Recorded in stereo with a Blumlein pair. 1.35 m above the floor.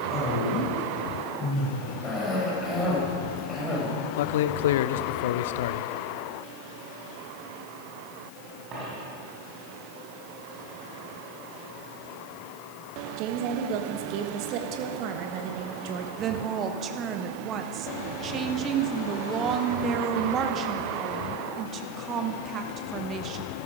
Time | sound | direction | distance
0.1 | a woman speaking | 10° left | 6.5 m
2.0 | a cough | 10° left | 5.5 m
4.2 | a man speaking | 55° left | 0.6 m
8.7 | a dropped coin | 30° right | 5.5 m
13.2 | a woman speaking | 40° right | 1.4 m
16.2 | a woman speaking | 30° right | 1.2 m